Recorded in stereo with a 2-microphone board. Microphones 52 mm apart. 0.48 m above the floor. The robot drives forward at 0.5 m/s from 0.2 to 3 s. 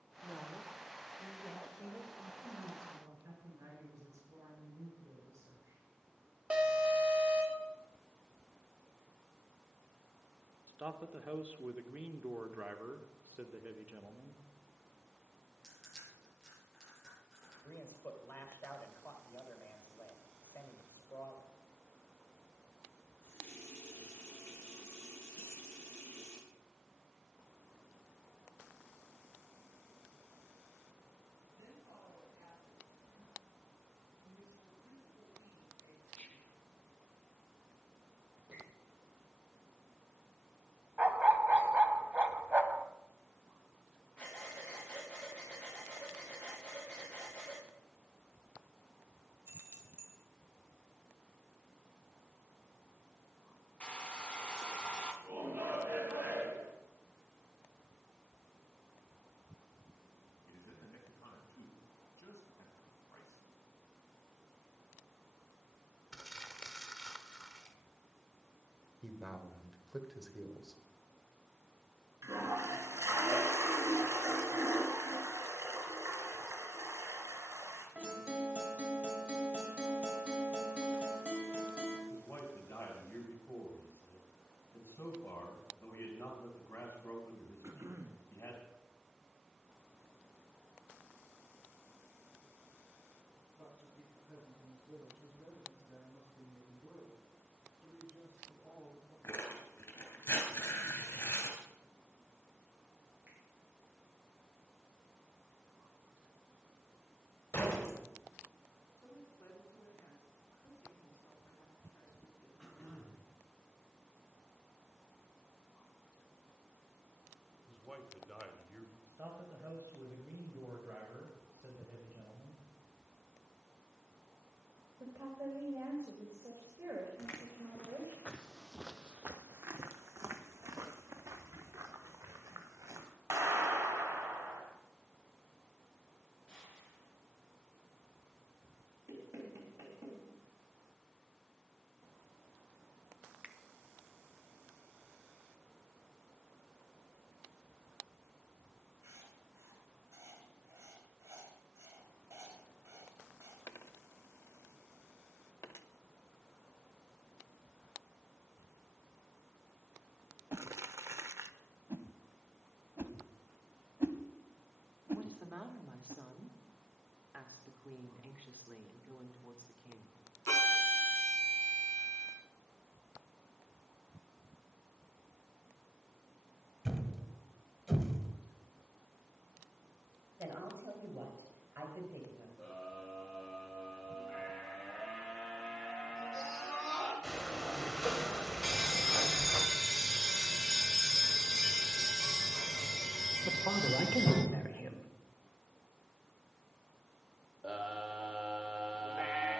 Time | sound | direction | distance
0.2 | a woman speaking | 15° left (ahead or behind) | 1.0 m
2.2 | a woman speaking | 80° right | 4.5 m
6.5 | an alarm | 20° right (ahead or behind) | 1.9 m
10.7 | a man speaking | 30° right (ahead or behind) | 0.9 m
15.6 | crushing | 10° left (ahead or behind) | 7 m
17.6 | a man speaking | 50° left (ahead or behind) | 2 m
23.2 | a running tap | 45° left (ahead or behind) | 6 m
25.4 | a dropped coin | 65° left (ahead or behind) | 3.5 m
31.5 | a woman speaking | 80° right | 7.5 m
36.1 | whispering | 30° left (ahead or behind) | 0.9 m
38.5 | a squeak | 25° right (ahead or behind) | 5.5 m
41.0 | a dog barking | 30° right (ahead or behind) | 0.8 m
44.2 | breathing | 30° left (ahead or behind) | 6 m
49.5 | keys jangling | 50° right (ahead or behind) | 1.4 m
53.8 | a hair dryer | 25° left (ahead or behind) | 1.3 m
55.2 | a shout | 35° right (ahead or behind) | 3.5 m
60.5 | a man speaking | 75° left (ahead or behind) | 3 m
66.1 | crumpling | 15° left (ahead or behind) | 1.3 m
69.0 | a man speaking | 5° left (ahead or behind) | 1.5 m
72.2 | a toilet flushing | 70° right (ahead or behind) | 2.5 m
78.0 | a guitar | 20° right (ahead or behind) | 2.5 m
82.1 | a man speaking | 60° left (ahead or behind) | 3.5 m
87.6 | throat clearing | 80° right | 1.2 m
93.6 | a man speaking | 20° right (ahead or behind) | 7.5 m
99.2 | tearing paper | 60° left (ahead or behind) | 3 m
103.3 | a finger snap | 30° right (ahead or behind) | 5.5 m
107.5 | a door slam | 55° left (ahead or behind) | 5.5 m
109.0 | a woman speaking | 70° left (ahead or behind) | 4 m
112.6 | throat clearing | 15° left (ahead or behind) | 3 m
117.7 | a man speaking | 5° left (ahead or behind) | 1.5 m
119.1 | a man speaking | 35° right (ahead or behind) | 2 m
125.0 | a woman speaking | 55° right (ahead or behind) | 2 m
127.2 | footsteps | 50° left (ahead or behind) | 1.4 m
133.3 | a clap | 75° right (ahead or behind) | 3.5 m
136.5 | a gunshot | 25° left (ahead or behind) | 6.5 m
139.1 | knocking | 70° right (ahead or behind) | 3 m
143.4 | a finger snap | 20° right (ahead or behind) | 0.7 m
149.0 | writing | 65° right (ahead or behind) | 3 m
153.7 | a dropped coin | 60° left (ahead or behind) | 0.5 m
158.6 | crumpling | 65° right (ahead or behind) | 0.5 m
160.5 | a whoosh | 45° right (ahead or behind) | 0.7 m
165.1 | a woman speaking | 25° right (ahead or behind) | 1.2 m
170.5 | a violin | 85° left | 1.5 m
176.8 | a thud | 10° right (ahead or behind) | 1.1 m
180.4 | a woman speaking | 60° right (ahead or behind) | 2.5 m
182.6 | a scream | 20° left (ahead or behind) | 5.5 m
187.2 | breathing | 15° left (ahead or behind) | 1.8 m
188.6 | a bell | 5° left (ahead or behind) | 1.7 m
193.4 | a man speaking | 40° left (ahead or behind) | 1.3 m
197.6 | a scream | 20° right (ahead or behind) | 1.3 m